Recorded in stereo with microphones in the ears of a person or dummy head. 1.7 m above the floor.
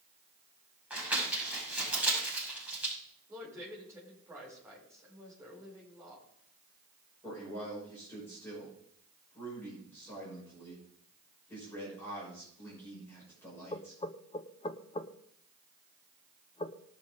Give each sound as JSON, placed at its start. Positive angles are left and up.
{"t": 0.9, "sound": "crumpling", "side_deg": -10, "distance_m": 6.5}
{"t": 3.3, "sound": "a woman speaking", "side_deg": -20, "distance_m": 5.0}
{"t": 7.2, "sound": "a man speaking", "side_deg": 5, "distance_m": 7.0}
{"t": 13.7, "sound": "knocking", "side_deg": 35, "distance_m": 0.8}